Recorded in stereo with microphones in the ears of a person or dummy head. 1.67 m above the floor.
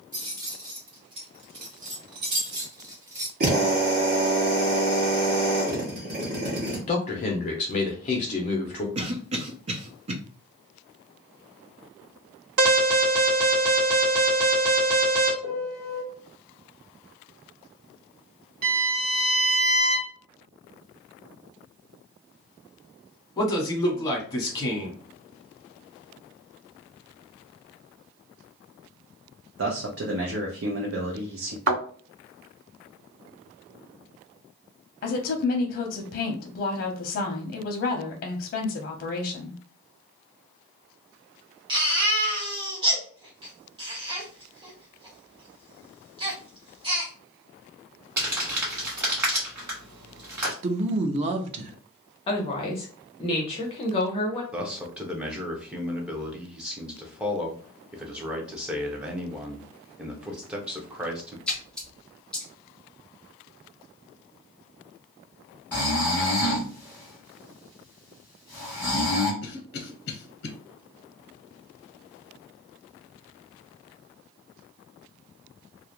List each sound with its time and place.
0.1 s keys jangling: 25° right (ahead or behind), 1.1 m; by 3.3 s 15° right (ahead or behind), 0.9 m
3.4 s a drill: 30° right (ahead or behind), 1.3 m
6.9 s a man speaking: 25° left (ahead or behind), 0.6 m
8.9 s a cough: 45° right (ahead or behind), 0.6 m
12.6 s an alarm: 65° right (ahead or behind), 1.1 m
15.4 s a piano: 40° right (ahead or behind), 1.3 m
18.6 s a violin: 55° right (ahead or behind), 1.1 m
23.4 s a man speaking: 15° left (ahead or behind), 0.9 m
29.6 s a man speaking: 85° right, 0.7 m
31.7 s a thud: 40° right (ahead or behind), 2.0 m
35.0 s a woman speaking: 65° left (ahead or behind), 0.6 m
41.7 s a baby crying: 30° right (ahead or behind), 1.1 m
48.2 s crumpling: 15° right (ahead or behind), 1.4 m
50.6 s a woman speaking: 40° right (ahead or behind), 0.5 m
52.3 s a woman speaking: 25° left (ahead or behind), 0.6 m
54.5 s a man speaking: 10° right (ahead or behind), 0.5 m
61.5 s a splash: centre (ahead or behind), 0.7 m
65.7 s snoring: 10° left (ahead or behind), 1.0 m
69.4 s a cough: 60° left (ahead or behind), 0.7 m